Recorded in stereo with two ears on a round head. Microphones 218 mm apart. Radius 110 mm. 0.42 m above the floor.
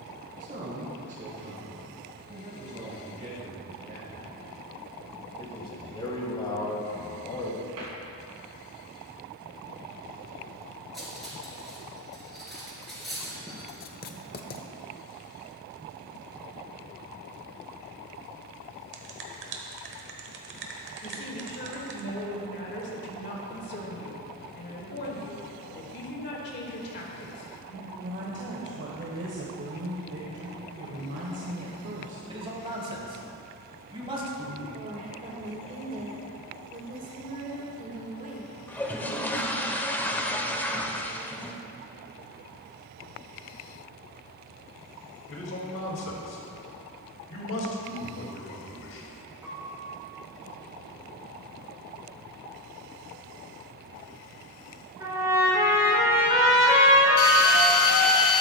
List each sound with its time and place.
0.4 s a man speaking: 30° right (ahead or behind), 3 m
5.4 s a man speaking: 20° left (ahead or behind), 2.5 m
7.8 s a cupboard door: 70° right (ahead or behind), 3.5 m
10.9 s cutlery clinking: centre (ahead or behind), 3.5 m
13.8 s writing: 40° left (ahead or behind), 0.9 m
18.9 s a finger snap: 45° right (ahead or behind), 1.1 m
21.0 s a woman speaking: 45° left (ahead or behind), 1.9 m
28.0 s a woman speaking: 50° right (ahead or behind), 1.4 m
32.3 s a man speaking: 20° right (ahead or behind), 2.5 m
34.7 s a woman speaking: 35° right (ahead or behind), 2 m
38.7 s a toilet flushing: 10° left (ahead or behind), 0.8 m
45.3 s a man speaking: 55° left (ahead or behind), 2.5 m
49.4 s a piano: 5° right (ahead or behind), 1.9 m
55.0 s a trumpet: 10° right (ahead or behind), 3.5 m
57.2 s a drill: 70° left (ahead or behind), 1.3 m